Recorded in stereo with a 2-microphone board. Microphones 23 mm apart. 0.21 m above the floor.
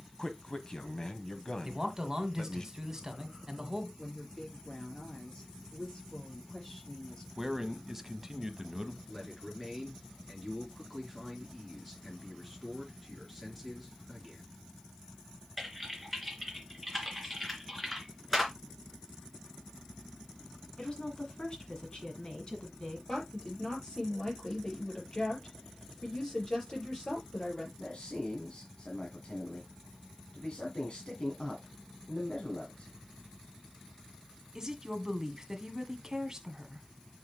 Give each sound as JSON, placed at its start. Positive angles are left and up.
{"t": 0.2, "sound": "a man speaking", "side_deg": 25, "distance_m": 1.1}
{"t": 1.6, "sound": "a man speaking", "side_deg": -25, "distance_m": 1.9}
{"t": 4.0, "sound": "a woman speaking", "side_deg": 35, "distance_m": 4.5}
{"t": 7.4, "sound": "a man speaking", "side_deg": -15, "distance_m": 1.1}
{"t": 9.1, "sound": "a man speaking", "side_deg": 10, "distance_m": 4.0}
{"t": 15.6, "sound": "typing on a keyboard", "side_deg": 5, "distance_m": 2.5}
{"t": 20.8, "sound": "a woman speaking", "side_deg": 40, "distance_m": 2.0}
{"t": 23.1, "sound": "a woman speaking", "side_deg": 35, "distance_m": 5.5}
{"t": 27.8, "sound": "a man speaking", "side_deg": 45, "distance_m": 1.8}
{"t": 34.5, "sound": "a woman speaking", "side_deg": -25, "distance_m": 1.5}